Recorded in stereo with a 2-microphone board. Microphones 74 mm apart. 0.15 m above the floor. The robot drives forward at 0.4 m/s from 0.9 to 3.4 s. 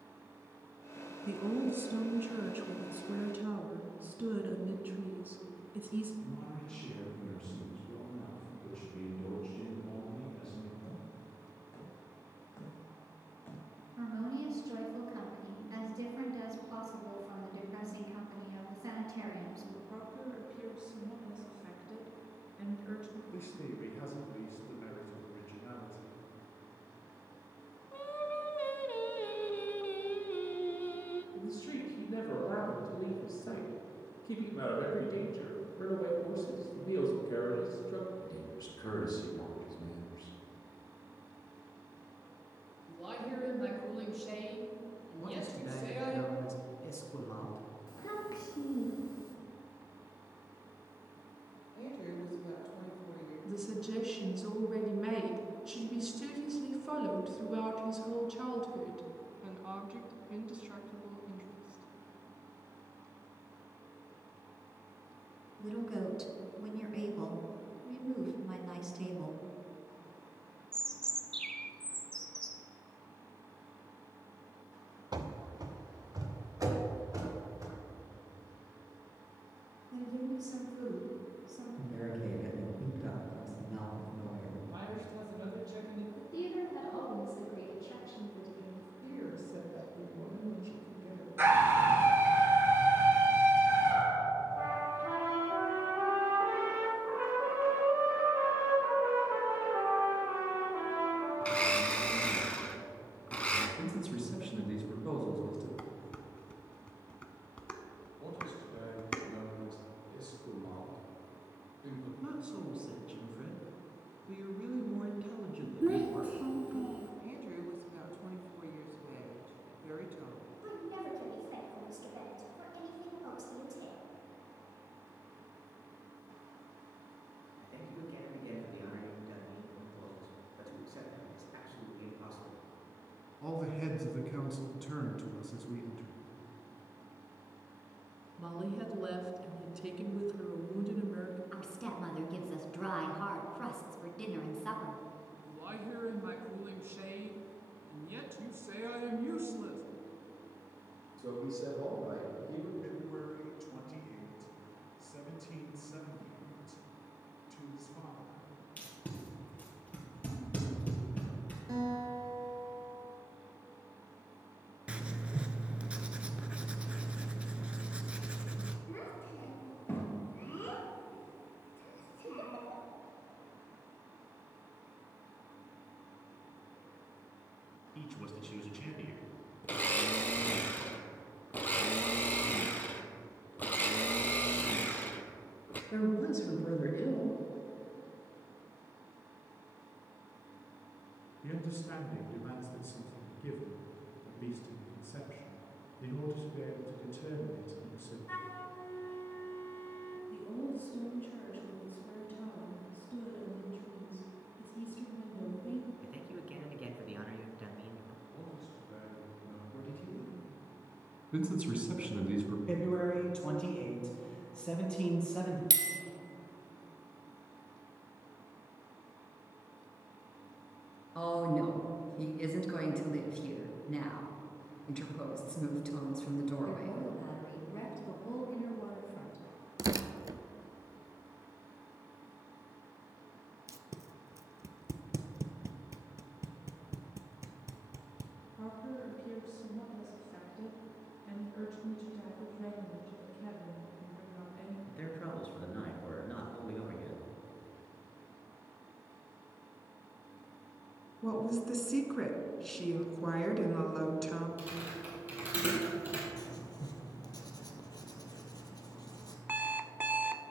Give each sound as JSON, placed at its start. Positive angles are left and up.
{"t": 1.2, "sound": "a woman speaking", "side_deg": -30, "distance_m": 1.2}
{"t": 6.2, "sound": "a man speaking", "side_deg": 15, "distance_m": 3.0}
{"t": 10.8, "sound": "footsteps", "side_deg": 50, "distance_m": 4.5}
{"t": 14.0, "sound": "a woman speaking", "side_deg": -60, "distance_m": 3.5}
{"t": 19.8, "sound": "a woman speaking", "side_deg": -15, "distance_m": 3.0}
{"t": 23.3, "sound": "a man speaking", "side_deg": 35, "distance_m": 2.5}
{"t": 27.9, "sound": "singing", "side_deg": 25, "distance_m": 0.6}
{"t": 31.4, "sound": "a woman speaking", "side_deg": 55, "distance_m": 3.0}
{"t": 38.2, "sound": "a man speaking", "side_deg": 65, "distance_m": 3.0}
{"t": 42.9, "sound": "a woman speaking", "side_deg": 0, "distance_m": 3.5}
{"t": 45.2, "sound": "a man speaking", "side_deg": 40, "distance_m": 1.8}
{"t": 47.9, "sound": "a child speaking", "side_deg": 60, "distance_m": 2.5}
{"t": 51.7, "sound": "a woman speaking", "side_deg": 75, "distance_m": 4.5}
{"t": 53.5, "sound": "a woman speaking", "side_deg": -5, "distance_m": 2.5}
{"t": 59.4, "sound": "a woman speaking", "side_deg": -15, "distance_m": 1.1}
{"t": 65.6, "sound": "a woman speaking", "side_deg": -10, "distance_m": 1.7}
{"t": 70.7, "sound": "a bird", "side_deg": 10, "distance_m": 0.9}
{"t": 75.1, "sound": "running footsteps", "side_deg": -65, "distance_m": 1.1}
{"t": 79.9, "sound": "a woman speaking", "side_deg": -65, "distance_m": 4.5}
{"t": 81.8, "sound": "a man speaking", "side_deg": -5, "distance_m": 3.0}
{"t": 84.7, "sound": "a man speaking", "side_deg": -60, "distance_m": 3.5}
{"t": 86.2, "sound": "a woman speaking", "side_deg": 50, "distance_m": 2.5}
{"t": 89.0, "sound": "a woman speaking", "side_deg": -45, "distance_m": 3.0}
{"t": 91.4, "sound": "a scream", "side_deg": -30, "distance_m": 2.5}
{"t": 94.6, "sound": "a trumpet", "side_deg": -30, "distance_m": 2.5}
{"t": 101.4, "sound": "a blender", "side_deg": 15, "distance_m": 1.1}
{"t": 103.8, "sound": "a man speaking", "side_deg": -10, "distance_m": 2.5}
{"t": 105.8, "sound": "dishes clattering", "side_deg": 15, "distance_m": 0.8}
{"t": 108.2, "sound": "a man speaking", "side_deg": -75, "distance_m": 4.0}
{"t": 112.2, "sound": "a woman speaking", "side_deg": -15, "distance_m": 1.5}
{"t": 115.8, "sound": "a child speaking", "side_deg": -20, "distance_m": 0.8}
{"t": 117.2, "sound": "a woman speaking", "side_deg": -25, "distance_m": 1.1}
{"t": 120.6, "sound": "a woman speaking", "side_deg": -65, "distance_m": 3.5}
{"t": 127.6, "sound": "a man speaking", "side_deg": -60, "distance_m": 3.5}
{"t": 133.4, "sound": "a man speaking", "side_deg": 0, "distance_m": 1.1}
{"t": 138.4, "sound": "a woman speaking", "side_deg": -10, "distance_m": 1.4}
{"t": 141.5, "sound": "a woman speaking", "side_deg": 10, "distance_m": 2.0}
{"t": 145.4, "sound": "a woman speaking", "side_deg": -35, "distance_m": 1.2}
{"t": 151.2, "sound": "a man speaking", "side_deg": -60, "distance_m": 3.5}
{"t": 152.8, "sound": "a man speaking", "side_deg": 5, "distance_m": 3.5}
{"t": 158.8, "sound": "tape being pulled", "side_deg": 20, "distance_m": 3.0}
{"t": 161.7, "sound": "a guitar", "side_deg": -60, "distance_m": 2.0}
{"t": 164.9, "sound": "writing", "side_deg": -15, "distance_m": 0.8}
{"t": 168.9, "sound": "a child speaking", "side_deg": 35, "distance_m": 2.5}
{"t": 172.2, "sound": "a giggle", "side_deg": -65, "distance_m": 1.8}
{"t": 177.9, "sound": "a man speaking", "side_deg": 10, "distance_m": 1.7}
{"t": 179.6, "sound": "a blender", "side_deg": 25, "distance_m": 0.8}
{"t": 185.9, "sound": "a woman speaking", "side_deg": 40, "distance_m": 2.0}
{"t": 191.4, "sound": "a man speaking", "side_deg": 35, "distance_m": 2.0}
{"t": 198.3, "sound": "a flute", "side_deg": 30, "distance_m": 0.6}
{"t": 200.3, "sound": "a woman speaking", "side_deg": 25, "distance_m": 4.0}
{"t": 206.0, "sound": "a man speaking", "side_deg": -20, "distance_m": 1.3}
{"t": 208.3, "sound": "a man speaking", "side_deg": 0, "distance_m": 2.5}
{"t": 209.7, "sound": "a man speaking", "side_deg": 30, "distance_m": 3.5}
{"t": 211.3, "sound": "a man speaking", "side_deg": -20, "distance_m": 1.5}
{"t": 212.7, "sound": "a man speaking", "side_deg": 15, "distance_m": 3.0}
{"t": 215.7, "sound": "a bell", "side_deg": -60, "distance_m": 0.8}
{"t": 221.2, "sound": "a woman speaking", "side_deg": 10, "distance_m": 2.0}
{"t": 226.7, "sound": "a woman speaking", "side_deg": 40, "distance_m": 3.0}
{"t": 229.8, "sound": "tearing paper", "side_deg": -55, "distance_m": 0.5}
{"t": 233.7, "sound": "tape being pulled", "side_deg": -45, "distance_m": 0.6}
{"t": 238.5, "sound": "a woman speaking", "side_deg": 0, "distance_m": 3.0}
{"t": 244.9, "sound": "a man speaking", "side_deg": 20, "distance_m": 2.5}
{"t": 251.2, "sound": "a woman speaking", "side_deg": 5, "distance_m": 1.5}
{"t": 254.6, "sound": "typing on a keyboard", "side_deg": -25, "distance_m": 3.0}
{"t": 256.4, "sound": "writing", "side_deg": 65, "distance_m": 1.1}
{"t": 259.5, "sound": "an alarm clock", "side_deg": -25, "distance_m": 0.5}